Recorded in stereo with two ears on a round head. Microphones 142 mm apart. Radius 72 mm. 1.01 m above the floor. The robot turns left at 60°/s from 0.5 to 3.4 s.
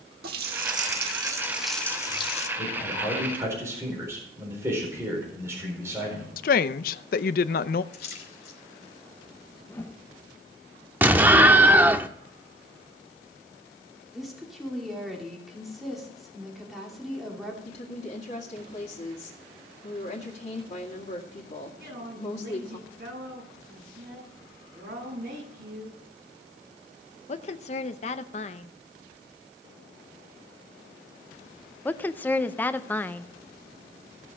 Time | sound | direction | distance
0.2 | a running tap | 110° right | 1.5 m
2.6 | a man speaking | 35° left | 4 m
6.4 | a woman speaking | 60° left (ahead or behind) | 0.5 m
7.9 | a splash | 65° left (ahead or behind) | 3 m
9.7 | a whoosh | 15° left (ahead or behind) | 1.3 m
11.0 | an explosion | 10° right (ahead or behind) | 0.6 m
14.1 | a woman speaking | centre (ahead or behind) | 2.5 m
17.6 | a woman speaking | 40° left (ahead or behind) | 2 m
21.8 | a woman speaking | 55° right (ahead or behind) | 9 m
27.3 | a woman speaking | 40° left (ahead or behind) | 0.8 m
31.9 | a woman speaking | 10° left (ahead or behind) | 0.6 m